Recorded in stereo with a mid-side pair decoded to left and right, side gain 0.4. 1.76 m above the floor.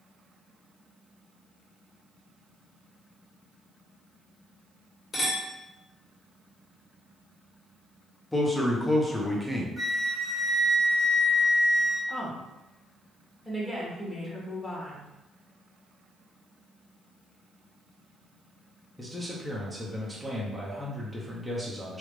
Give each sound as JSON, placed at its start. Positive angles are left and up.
{"t": 5.1, "sound": "a clink", "azimuth_deg": 50, "distance_m": 1.9}
{"t": 8.3, "sound": "a man speaking", "azimuth_deg": 20, "distance_m": 1.1}
{"t": 9.8, "sound": "a flute", "azimuth_deg": -5, "distance_m": 1.6}
{"t": 12.1, "sound": "a woman speaking", "azimuth_deg": 10, "distance_m": 1.6}
{"t": 19.0, "sound": "a man speaking", "azimuth_deg": 5, "distance_m": 0.9}